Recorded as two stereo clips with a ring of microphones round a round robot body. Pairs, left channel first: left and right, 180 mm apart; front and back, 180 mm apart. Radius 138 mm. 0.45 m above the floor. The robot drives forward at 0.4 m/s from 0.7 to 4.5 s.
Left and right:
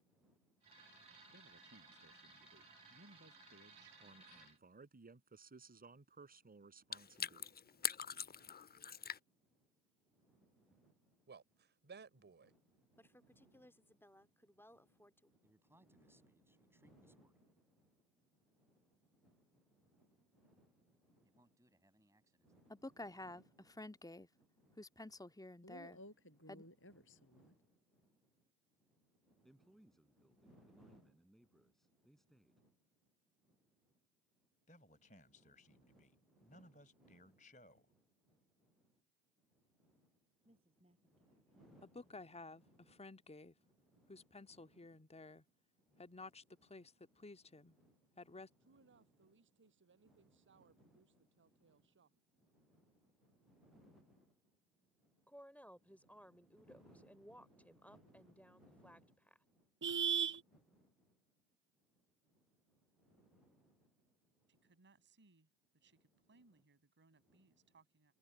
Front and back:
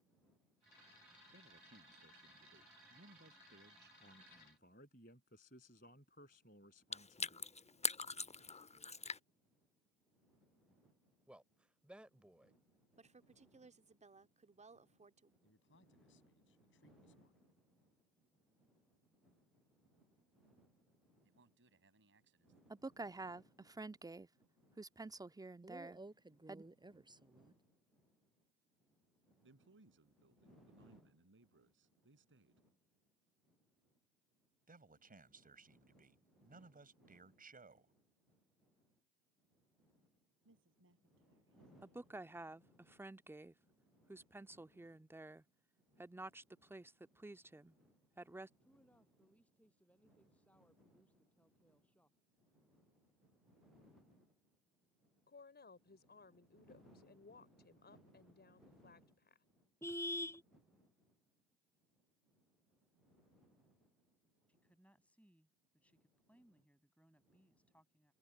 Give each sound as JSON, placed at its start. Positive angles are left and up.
{"t": 1.3, "sound": "a man speaking", "azimuth_deg": -130}
{"t": 4.0, "sound": "a man speaking", "azimuth_deg": -50}
{"t": 6.9, "sound": "chewing", "azimuth_deg": 55}
{"t": 11.3, "sound": "a man speaking", "azimuth_deg": -95}
{"t": 13.0, "sound": "a woman speaking", "azimuth_deg": 160}
{"t": 15.4, "sound": "a man speaking", "azimuth_deg": -15}
{"t": 21.2, "sound": "a man speaking", "azimuth_deg": -165}
{"t": 22.7, "sound": "a woman speaking", "azimuth_deg": 135}
{"t": 25.6, "sound": "a woman speaking", "azimuth_deg": 115}
{"t": 29.4, "sound": "a man speaking", "azimuth_deg": 180}
{"t": 34.7, "sound": "a man speaking", "azimuth_deg": 145}
{"t": 40.5, "sound": "a woman speaking", "azimuth_deg": -160}
{"t": 41.8, "sound": "a woman speaking", "azimuth_deg": 110}
{"t": 48.6, "sound": "a woman speaking", "azimuth_deg": -85}
{"t": 55.3, "sound": "a woman speaking", "azimuth_deg": 10}
{"t": 59.8, "sound": "a car horn", "azimuth_deg": -80}
{"t": 64.5, "sound": "a woman speaking", "azimuth_deg": -85}